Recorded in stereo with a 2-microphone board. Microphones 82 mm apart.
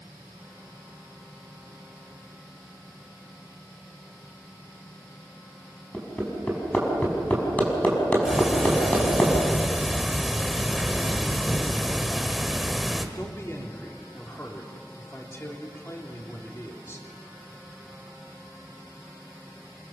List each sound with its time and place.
5.9 s hammering: 15° left (ahead or behind), 6 m
8.2 s ticking: 5° right (ahead or behind), 1.8 m
13.2 s a man speaking: 35° left (ahead or behind), 3.5 m